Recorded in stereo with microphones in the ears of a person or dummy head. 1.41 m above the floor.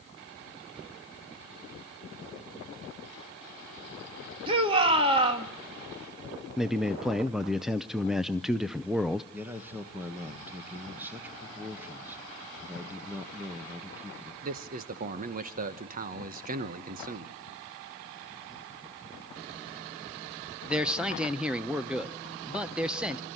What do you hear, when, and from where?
4.5 s a shout: 35° right (ahead or behind), 2 m
6.6 s a man speaking: centre (ahead or behind), 0.5 m
9.3 s a man speaking: 15° right (ahead or behind), 1.4 m
14.4 s a man speaking: 40° right (ahead or behind), 1.1 m
20.7 s a man speaking: 10° right (ahead or behind), 0.8 m